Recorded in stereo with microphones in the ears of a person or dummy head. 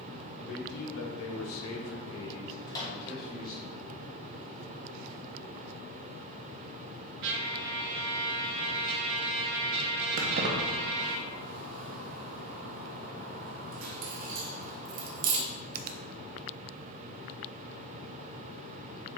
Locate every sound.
0.4 s a man speaking: 60° left (ahead or behind), 1.6 m; by 3.6 s 45° left (ahead or behind), 1.8 m
2.7 s a microwave: 20° left (ahead or behind), 1.6 m
7.2 s a trumpet: 65° right (ahead or behind), 0.7 m
10.2 s keys jangling: 45° right (ahead or behind), 0.7 m
15.7 s a finger snap: 50° right (ahead or behind), 0.5 m